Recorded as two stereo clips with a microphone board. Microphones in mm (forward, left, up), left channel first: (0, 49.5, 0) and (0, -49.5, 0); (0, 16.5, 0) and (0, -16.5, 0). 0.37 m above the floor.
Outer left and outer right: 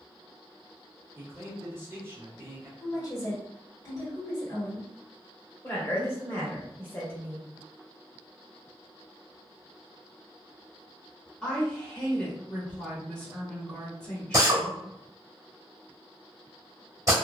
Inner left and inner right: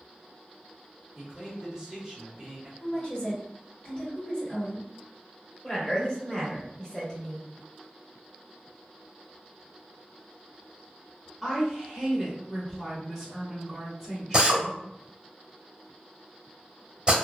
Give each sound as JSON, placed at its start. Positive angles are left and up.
{"t": 1.1, "sound": "a man speaking", "side_deg": -25, "distance_m": 1.1}
{"t": 2.8, "sound": "a woman speaking", "side_deg": 40, "distance_m": 1.6}
{"t": 5.6, "sound": "a woman speaking", "side_deg": 25, "distance_m": 1.2}
{"t": 11.4, "sound": "a woman speaking", "side_deg": 10, "distance_m": 1.0}
{"t": 14.3, "sound": "a drill", "side_deg": -30, "distance_m": 0.9}